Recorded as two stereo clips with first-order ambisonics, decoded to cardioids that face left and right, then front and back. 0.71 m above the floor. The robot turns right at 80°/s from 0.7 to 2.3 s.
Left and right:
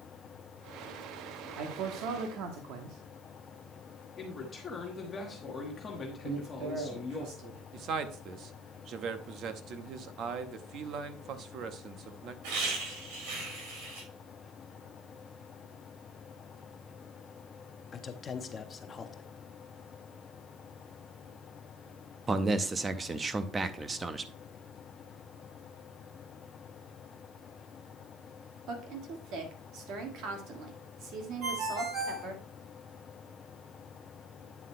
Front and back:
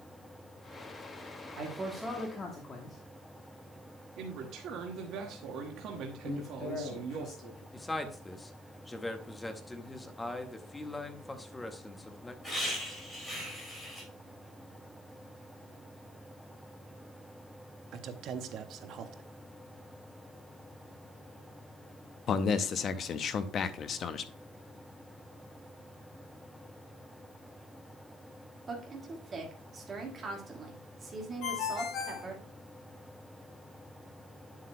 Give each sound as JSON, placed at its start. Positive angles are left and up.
{"t": 1.6, "sound": "a man speaking", "azimuth_deg": -125, "distance_m": 1.0}
{"t": 4.2, "sound": "a man speaking", "azimuth_deg": 155, "distance_m": 1.1}
{"t": 6.2, "sound": "a man speaking", "azimuth_deg": -60, "distance_m": 5.0}
{"t": 7.7, "sound": "a man speaking", "azimuth_deg": -75, "distance_m": 0.7}
{"t": 12.4, "sound": "laughter", "azimuth_deg": -80, "distance_m": 4.5}
{"t": 17.9, "sound": "a man speaking", "azimuth_deg": 150, "distance_m": 0.8}
{"t": 22.3, "sound": "a man speaking", "azimuth_deg": -25, "distance_m": 0.5}
{"t": 28.7, "sound": "a woman speaking", "azimuth_deg": -115, "distance_m": 1.6}
{"t": 31.4, "sound": "a ringtone", "azimuth_deg": -40, "distance_m": 4.0}